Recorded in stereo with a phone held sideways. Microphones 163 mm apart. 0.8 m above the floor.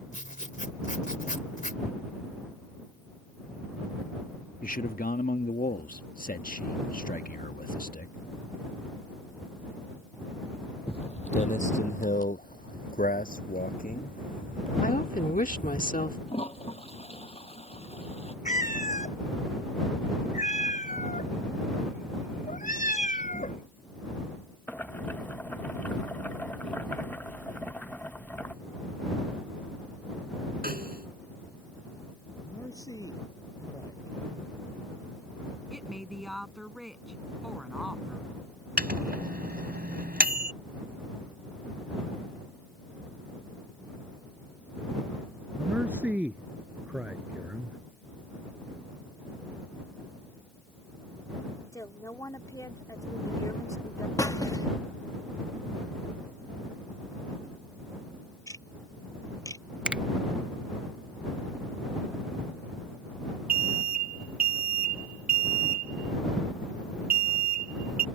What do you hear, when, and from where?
0.1 s writing: 55° left (ahead or behind)
4.6 s a man speaking: 65° left (ahead or behind)
10.9 s footsteps: 35° left (ahead or behind); by 15.8 s 55° left (ahead or behind)
14.8 s a woman speaking: 60° left (ahead or behind)
16.3 s a toilet flushing: 40° left (ahead or behind)
18.4 s a cat meowing: 55° left (ahead or behind)
24.7 s boiling: 10° left (ahead or behind)
30.6 s a snare drum: 70° right (ahead or behind)
32.4 s a man speaking: 20° left (ahead or behind)
35.7 s a woman speaking: 5° right (ahead or behind)
38.8 s a microwave: 80° right
45.5 s a man speaking: 10° right (ahead or behind)
51.7 s a woman speaking: 20° left (ahead or behind)
54.2 s a squeak: 20° left (ahead or behind)
58.5 s ticking: 20° left (ahead or behind)
59.9 s a finger snap: 5° right (ahead or behind)
63.5 s an alarm: 65° right (ahead or behind)